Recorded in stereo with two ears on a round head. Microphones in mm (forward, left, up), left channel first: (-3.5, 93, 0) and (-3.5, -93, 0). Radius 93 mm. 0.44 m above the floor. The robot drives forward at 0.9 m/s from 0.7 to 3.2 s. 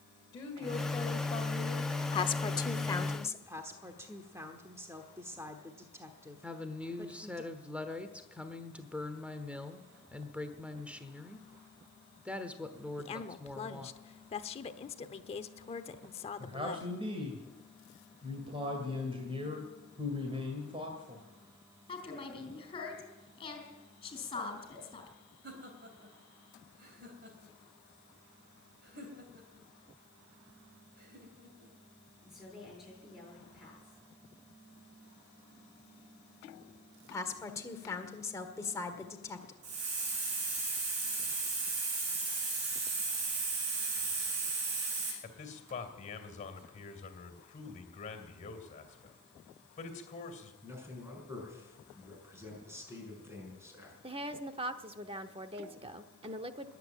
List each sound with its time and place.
0.3 s a woman speaking: 25° left (ahead or behind), 2 m; by 1.9 s 15° left (ahead or behind), 3 m
2.1 s a woman speaking: 25° left (ahead or behind), 0.8 m; by 3.4 s 15° left (ahead or behind), 1.4 m
3.5 s a woman speaking: 15° right (ahead or behind), 1.2 m
6.4 s a woman speaking: 5° right (ahead or behind), 1.2 m
13.0 s a woman speaking: 30° left (ahead or behind), 0.9 m
16.4 s a man speaking: 25° right (ahead or behind), 2.5 m
21.9 s a woman speaking: 25° left (ahead or behind), 4 m
25.4 s laughter: 50° right (ahead or behind), 3 m
32.2 s a woman speaking: centre (ahead or behind), 7.5 m
37.1 s a woman speaking: 15° left (ahead or behind), 1.6 m
39.6 s a hiss: 75° right (ahead or behind), 4.5 m
45.2 s a man speaking: 40° left (ahead or behind), 2.5 m
50.6 s a man speaking: 15° right (ahead or behind), 5.5 m
54.0 s a woman speaking: 25° right (ahead or behind), 0.8 m